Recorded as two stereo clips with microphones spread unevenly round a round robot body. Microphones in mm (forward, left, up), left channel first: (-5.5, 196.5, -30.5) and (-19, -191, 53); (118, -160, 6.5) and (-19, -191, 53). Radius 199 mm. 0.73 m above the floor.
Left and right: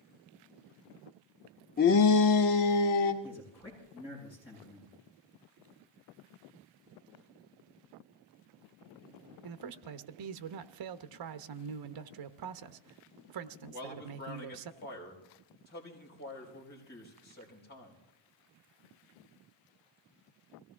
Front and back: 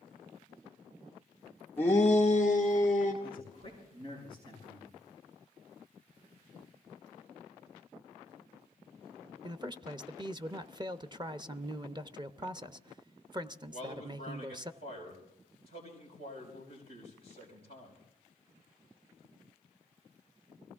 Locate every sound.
1.8 s a shout: 50° left, 0.6 m; by 3.1 s 100° left, 1.8 m
3.2 s a man speaking: 165° left, 8.5 m
9.4 s a man speaking: 100° right, 0.8 m
13.7 s a man speaking: 150° left, 4.5 m